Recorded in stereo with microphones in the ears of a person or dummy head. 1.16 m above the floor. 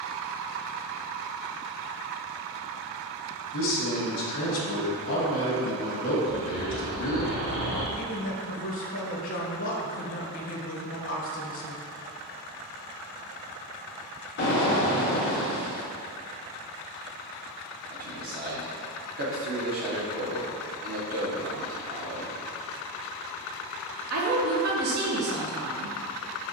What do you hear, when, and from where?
3.5 s a man speaking: 50° left (ahead or behind), 1.3 m
6.3 s a bird: 5° right (ahead or behind), 1.3 m
8.0 s a woman speaking: 45° left (ahead or behind), 0.9 m
14.4 s an explosion: 60° left (ahead or behind), 1.4 m
17.9 s a man speaking: 50° right (ahead or behind), 0.8 m
24.1 s a woman speaking: 50° right (ahead or behind), 0.6 m